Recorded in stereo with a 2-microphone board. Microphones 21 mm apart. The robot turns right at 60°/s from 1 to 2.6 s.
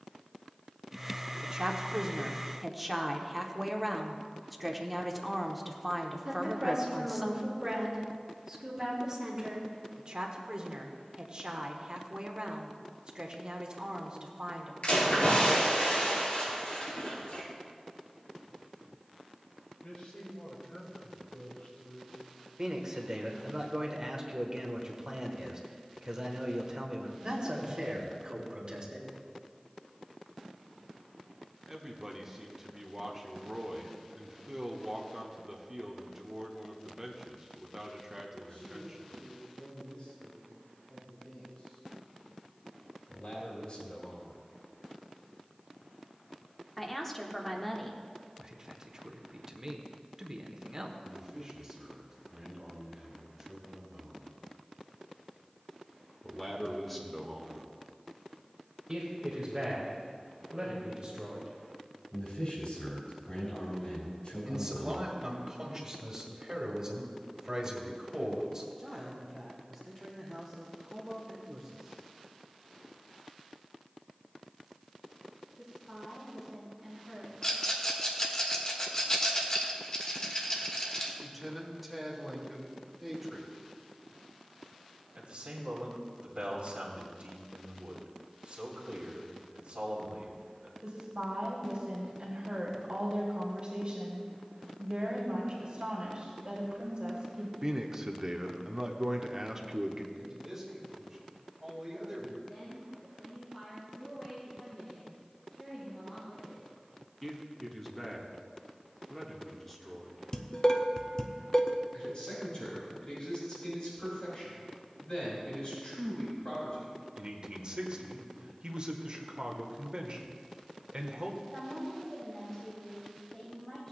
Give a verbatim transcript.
The trapped prisoner had shied halfway around, stretching out its arms to find a firmer grip on something. Bread. Scoop out the center. The trapped prisoner had shied halfway around, stretching out its arms to find a Phoenix, said David, I'm not going to ask you again what your plan is, because I know you'll tell me when... That's unfair, Cope protested. Everybody seemed to be watching Roy, and Phil walked onto the field and toward one of the benches without attracting attention. The latter listened alone. I asked her for my money. What advantage would it be to me to be anything else? The fish served grinned on him and took him alone. The latter listened alone. If it is bad, let it be destroyed. And the fishes served grinned on him and took him alone. In sublime unconsciousness of heroism, Fraser records, the child, in fact, was entering the house of Homo Equus. The spy listened and heard. Lieutenant Tad Lincoln, Atri. At the same moment, the bell sounded deep in the wood, so clear and solemnly that the spy listened and heard all their conversation, very much astonished that a princess could... Phoenix, said David, I'm not going to ask you again. To this conclusion, all the other... Then the clean fire flew away to the mission, carrying him along with it. If it is bad, let it be destroyed. If its second term, it exists in its perfection. Then it is truly property. In eighteen sixty, he was at the Chicago Convention and helped... Someone had given them to you that you might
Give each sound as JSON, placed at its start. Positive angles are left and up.
{"t": 1.4, "sound": "a woman speaking", "azimuth_deg": -75, "distance_m": 0.9}
{"t": 6.2, "sound": "a woman speaking", "side_deg": -20, "distance_m": 4.0}
{"t": 10.0, "sound": "a woman speaking", "side_deg": -45, "distance_m": 1.1}
{"t": 14.8, "sound": "a splash", "side_deg": 65, "distance_m": 4.0}
{"t": 19.8, "sound": "a man speaking", "side_deg": 65, "distance_m": 3.0}
{"t": 22.6, "sound": "a man speaking", "side_deg": -30, "distance_m": 1.3}
{"t": 27.2, "sound": "a man speaking", "side_deg": -40, "distance_m": 1.6}
{"t": 31.7, "sound": "a man speaking", "side_deg": -15, "distance_m": 1.1}
{"t": 38.5, "sound": "a man speaking", "side_deg": 50, "distance_m": 3.0}
{"t": 43.1, "sound": "a man speaking", "side_deg": 60, "distance_m": 3.5}
{"t": 46.8, "sound": "a woman speaking", "side_deg": 10, "distance_m": 1.0}
{"t": 48.4, "sound": "a man speaking", "side_deg": -30, "distance_m": 1.0}
{"t": 51.0, "sound": "a man speaking", "side_deg": -10, "distance_m": 4.0}
{"t": 56.2, "sound": "a man speaking", "side_deg": 10, "distance_m": 1.3}
{"t": 58.9, "sound": "a man speaking", "side_deg": -20, "distance_m": 2.5}
{"t": 62.1, "sound": "a man speaking", "side_deg": 60, "distance_m": 3.5}
{"t": 64.4, "sound": "a man speaking", "side_deg": -30, "distance_m": 1.8}
{"t": 68.8, "sound": "a man speaking", "side_deg": 0, "distance_m": 1.1}
{"t": 75.6, "sound": "a woman speaking", "side_deg": -10, "distance_m": 3.5}
{"t": 77.4, "sound": "a rattle", "side_deg": 35, "distance_m": 1.4}
{"t": 81.2, "sound": "a man speaking", "side_deg": 0, "distance_m": 1.8}
{"t": 85.2, "sound": "a man speaking", "side_deg": -60, "distance_m": 2.5}
{"t": 90.8, "sound": "a woman speaking", "side_deg": -45, "distance_m": 2.0}
{"t": 97.6, "sound": "a man speaking", "side_deg": -25, "distance_m": 0.7}
{"t": 100.1, "sound": "a man speaking", "side_deg": -15, "distance_m": 3.5}
{"t": 102.5, "sound": "a woman speaking", "side_deg": 30, "distance_m": 3.0}
{"t": 107.2, "sound": "a man speaking", "side_deg": 15, "distance_m": 1.2}
{"t": 110.3, "sound": "dishes clattering", "side_deg": 35, "distance_m": 0.6}
{"t": 111.9, "sound": "a man speaking", "side_deg": 45, "distance_m": 3.5}
{"t": 117.2, "sound": "a man speaking", "side_deg": -45, "distance_m": 1.2}
{"t": 121.5, "sound": "a woman speaking", "side_deg": 30, "distance_m": 2.5}